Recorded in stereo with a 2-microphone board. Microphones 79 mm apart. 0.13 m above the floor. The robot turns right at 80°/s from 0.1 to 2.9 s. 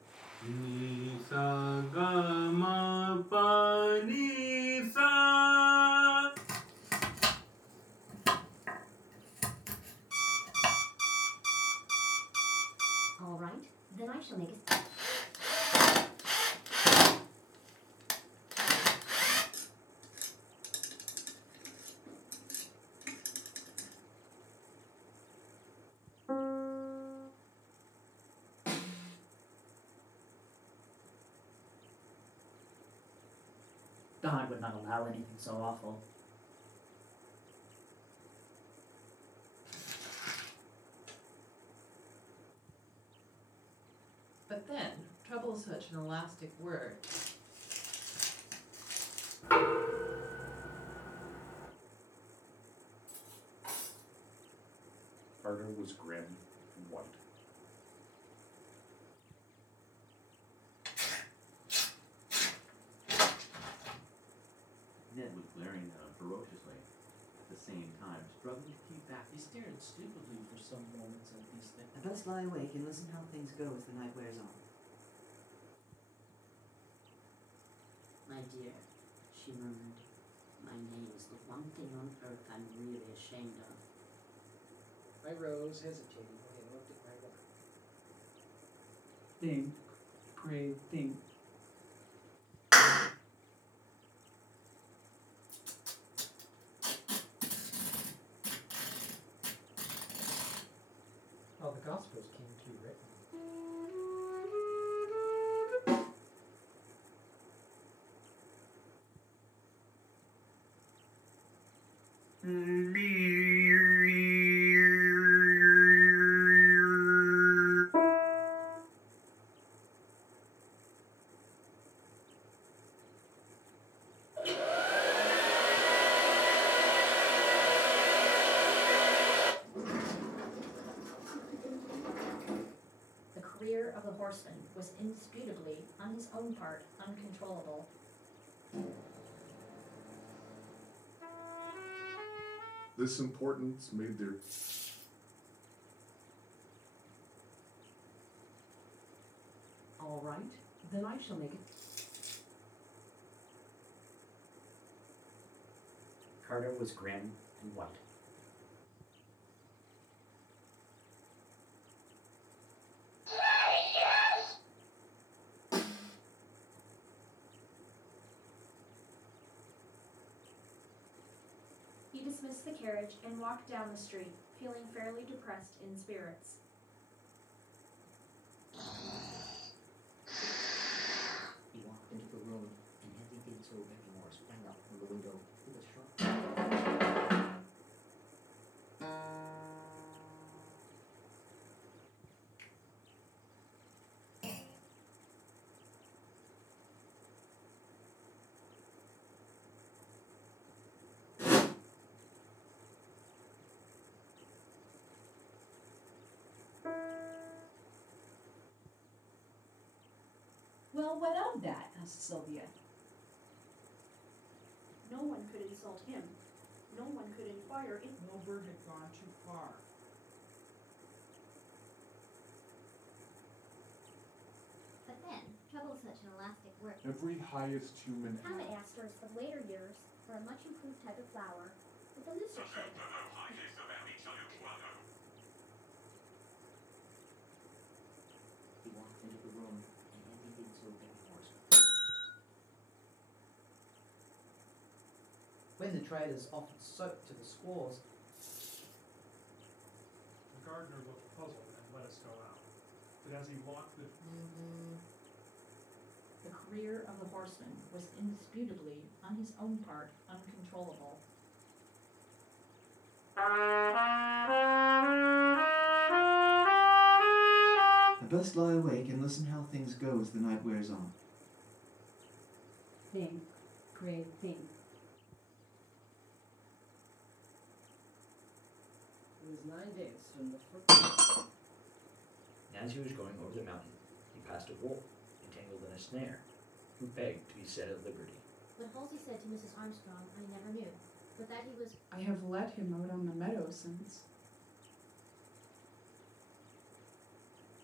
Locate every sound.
0.4 s singing: 25° right (ahead or behind), 1.1 m; by 6.3 s 25° left (ahead or behind), 1.1 m
6.4 s chopping: centre (ahead or behind), 0.9 m
10.1 s an alarm clock: 5° left (ahead or behind), 2.5 m
13.2 s a woman speaking: 20° right (ahead or behind), 1.4 m
14.7 s a drill: 5° left (ahead or behind), 0.6 m
19.5 s tapping: 30° right (ahead or behind), 0.8 m
26.3 s a piano: 20° right (ahead or behind), 1.0 m
28.7 s a snare drum: 25° left (ahead or behind), 1.2 m
34.2 s a man speaking: 15° right (ahead or behind), 1.1 m
39.6 s crumpling: 45° left (ahead or behind), 1.1 m
41.1 s tearing paper: 25° right (ahead or behind), 1.6 m
44.5 s a woman speaking: 10° right (ahead or behind), 1.5 m
47.0 s crumpling: 35° left (ahead or behind), 0.9 m
49.4 s knocking: 30° left (ahead or behind), 1.1 m
53.1 s cutlery clinking: 20° left (ahead or behind), 1.5 m
55.4 s a man speaking: 10° right (ahead or behind), 1.6 m
60.9 s tearing paper: 15° left (ahead or behind), 1.8 m
65.1 s a man speaking: 35° left (ahead or behind), 1.7 m
69.3 s a man speaking: 35° right (ahead or behind), 2.5 m
71.9 s a man speaking: 30° left (ahead or behind), 1.3 m
78.2 s a woman speaking: 35° right (ahead or behind), 1.9 m
85.2 s a man speaking: 20° left (ahead or behind), 2 m
89.4 s a woman speaking: 15° right (ahead or behind), 1.5 m
92.7 s a clap: 5° right (ahead or behind), 1.0 m
95.5 s tape being pulled: 15° left (ahead or behind), 3 m
101.6 s a man speaking: 30° left (ahead or behind), 1.4 m
103.3 s a flute: 5° left (ahead or behind), 0.6 m
105.9 s a snare drum: 15° right (ahead or behind), 2.5 m
112.4 s singing: 10° right (ahead or behind), 0.8 m
117.9 s a piano: 70° left (ahead or behind), 1.6 m
124.4 s a hair dryer: 25° right (ahead or behind), 1.0 m
129.6 s a sliding door: 20° right (ahead or behind), 2 m
133.3 s a woman speaking: 35° left (ahead or behind), 1.8 m
138.7 s a microwave: 30° right (ahead or behind), 1.5 m
141.2 s a trumpet: 50° right (ahead or behind), 1.0 m
143.0 s a man speaking: 20° right (ahead or behind), 1.1 m
144.4 s a dropped coin: 35° left (ahead or behind), 1.6 m
150.0 s a woman speaking: 30° left (ahead or behind), 1.3 m
151.7 s crushing: 40° left (ahead or behind), 1.1 m
156.4 s a man speaking: 10° right (ahead or behind), 1.6 m
163.3 s a scream: 30° left (ahead or behind), 1.1 m
165.7 s a snare drum: 50° left (ahead or behind), 1.0 m
172.1 s a woman speaking: 25° right (ahead or behind), 1.3 m
178.7 s snoring: 5° left (ahead or behind), 1.0 m
181.7 s a man speaking: centre (ahead or behind), 2.5 m
186.2 s knocking: 10° left (ahead or behind), 0.9 m
189.0 s a guitar: centre (ahead or behind), 2.5 m
192.6 s a finger snap: 35° left (ahead or behind), 1.3 m
194.4 s a clunk: 5° right (ahead or behind), 0.7 m
201.4 s a whoosh: 30° left (ahead or behind), 1.9 m
206.8 s a piano: 45° right (ahead or behind), 0.8 m
210.9 s a woman speaking: 40° right (ahead or behind), 1.8 m
215.0 s a woman speaking: 20° right (ahead or behind), 1.5 m
218.2 s a woman speaking: 40° right (ahead or behind), 2 m
225.1 s a woman speaking: 10° left (ahead or behind), 1.2 m
227.0 s a man speaking: 30° right (ahead or behind), 2 m
228.3 s a woman speaking: 25° right (ahead or behind), 1.9 m
232.5 s whispering: 30° right (ahead or behind), 2.5 m
238.8 s a man speaking: 25° left (ahead or behind), 2 m
241.7 s a buzzer: 75° right (ahead or behind), 0.9 m
245.8 s a man speaking: 20° left (ahead or behind), 1.6 m
248.3 s a dropped coin: 5° left (ahead or behind), 2.5 m
250.5 s a man speaking: 45° left (ahead or behind), 2.5 m
254.2 s a phone buzzing: centre (ahead or behind), 1.8 m
256.4 s a woman speaking: 5° right (ahead or behind), 1.4 m
263.4 s a trumpet: 25° left (ahead or behind), 1.1 m
268.2 s a man speaking: 5° left (ahead or behind), 1.2 m
273.1 s a woman speaking: 40° left (ahead or behind), 1.8 m
279.4 s a man speaking: 35° right (ahead or behind), 2.5 m
280.9 s breaking glass: 40° right (ahead or behind), 1.8 m
282.7 s a man speaking: 20° right (ahead or behind), 1.3 m
288.8 s a woman speaking: 40° left (ahead or behind), 1.4 m
292.1 s a woman speaking: 5° right (ahead or behind), 1.4 m